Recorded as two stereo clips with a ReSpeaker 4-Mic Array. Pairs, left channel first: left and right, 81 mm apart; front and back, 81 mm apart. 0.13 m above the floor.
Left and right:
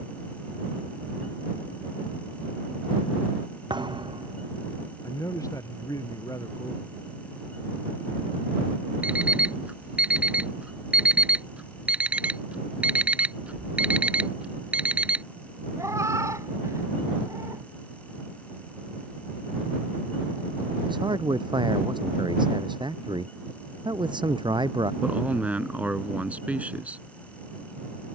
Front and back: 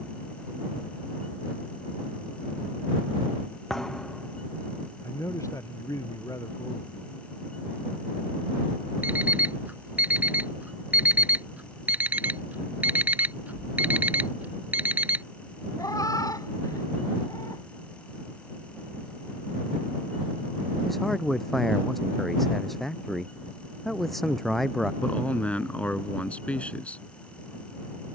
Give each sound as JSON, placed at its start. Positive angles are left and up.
{"t": 3.7, "sound": "a thud", "azimuth_deg": -85}
{"t": 5.0, "sound": "a man speaking", "azimuth_deg": 45}
{"t": 9.0, "sound": "an alarm clock", "azimuth_deg": -145}
{"t": 15.8, "sound": "a cat meowing", "azimuth_deg": -40}
{"t": 20.9, "sound": "a man speaking", "azimuth_deg": -85}
{"t": 25.0, "sound": "a man speaking", "azimuth_deg": -45}